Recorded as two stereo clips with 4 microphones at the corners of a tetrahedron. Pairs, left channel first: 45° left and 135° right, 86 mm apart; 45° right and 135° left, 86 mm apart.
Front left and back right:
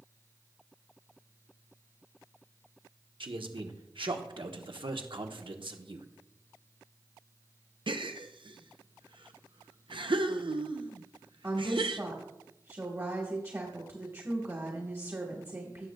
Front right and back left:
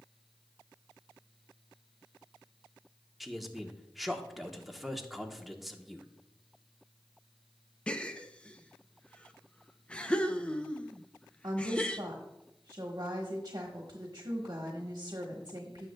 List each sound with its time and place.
3.2 s a man speaking: 135° right, 1.0 m
7.9 s a gasp: 120° right, 0.6 m
11.4 s a woman speaking: 170° left, 1.2 m